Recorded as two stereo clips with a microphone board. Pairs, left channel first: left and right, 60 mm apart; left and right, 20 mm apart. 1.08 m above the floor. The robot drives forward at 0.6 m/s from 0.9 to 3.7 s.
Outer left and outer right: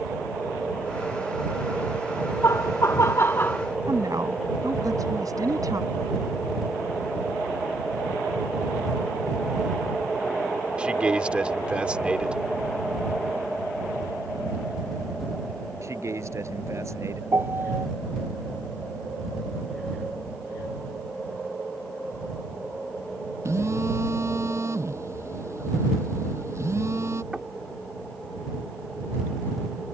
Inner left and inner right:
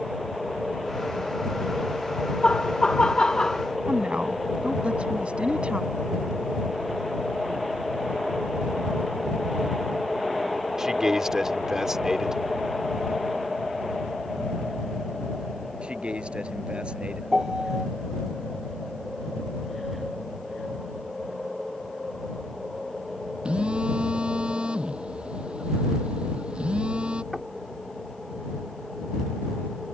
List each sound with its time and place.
2.4 s laughter: 55° left (ahead or behind); by 3.7 s 35° left (ahead or behind)
3.9 s a woman speaking: 75° right (ahead or behind)
10.8 s a man speaking: 20° right (ahead or behind)
15.8 s a man speaking: 55° right (ahead or behind)
17.3 s a piano: 40° right (ahead or behind)
23.4 s a phone buzzing: 50° right (ahead or behind)
27.3 s knocking: 10° right (ahead or behind)